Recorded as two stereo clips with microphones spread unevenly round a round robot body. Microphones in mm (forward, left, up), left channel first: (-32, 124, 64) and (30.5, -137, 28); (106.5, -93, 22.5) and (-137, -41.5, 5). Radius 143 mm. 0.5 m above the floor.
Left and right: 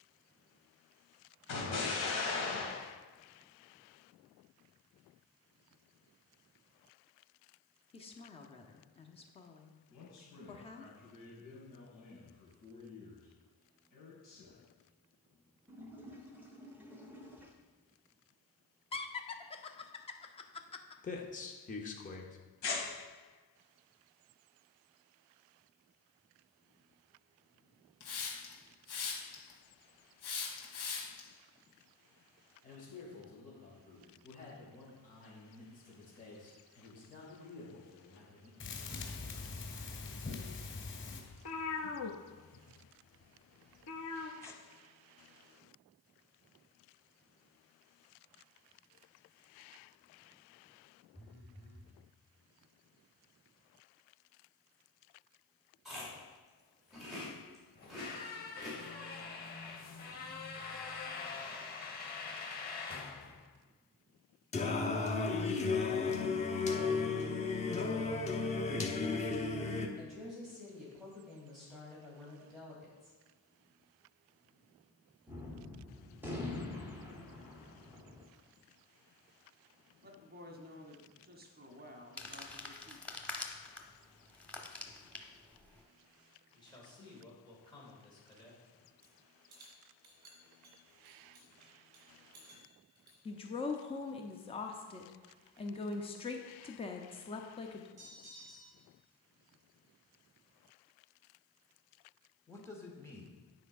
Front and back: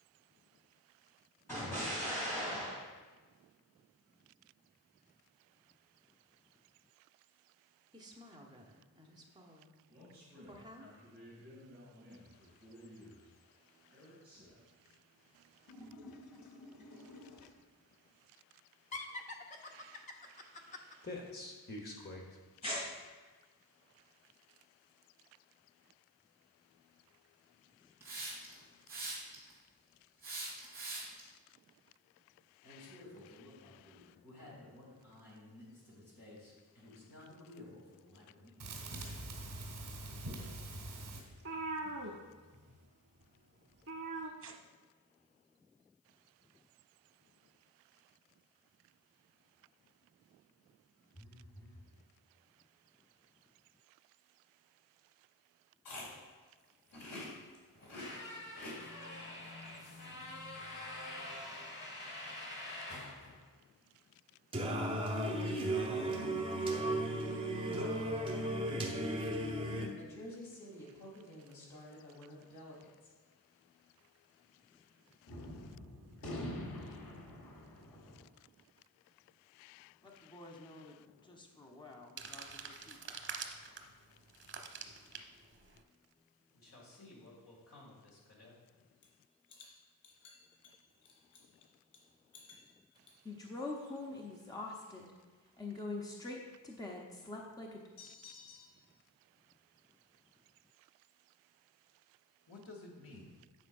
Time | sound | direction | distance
1.5 | an explosion | 70° left | 2.5 m
7.9 | a woman speaking | 155° left | 0.9 m
9.9 | a man speaking | 85° left | 4 m
15.7 | a splash | 5° left | 1.0 m
18.9 | laughter | 35° left | 0.8 m
21.0 | a man speaking | 40° left | 1.1 m
22.6 | tearing paper | 60° left | 2.5 m
28.0 | a hiss | 85° left | 2 m
32.6 | a man speaking | 40° left | 3.5 m
38.6 | a thud | 150° left | 2 m
41.3 | a cat meowing | 120° left | 1.0 m
44.4 | tearing paper | 175° right | 1.0 m
51.1 | a phone buzzing | 10° left | 3.5 m
55.9 | chewing | 10° left | 2.5 m
57.8 | a squeak | 45° left | 1.4 m
64.5 | singing | 150° left | 1.0 m
70.0 | a woman speaking | 10° left | 3 m
75.3 | a gunshot | straight ahead | 1.6 m
80.0 | a woman speaking | 80° right | 1.1 m
82.2 | crumpling | 165° right | 0.9 m
86.5 | a man speaking | 25° left | 2.5 m
89.0 | a rattle | 40° right | 3 m
93.2 | a woman speaking | 50° left | 0.7 m
98.0 | a bell | 15° right | 2.5 m
102.5 | a man speaking | 20° left | 1.5 m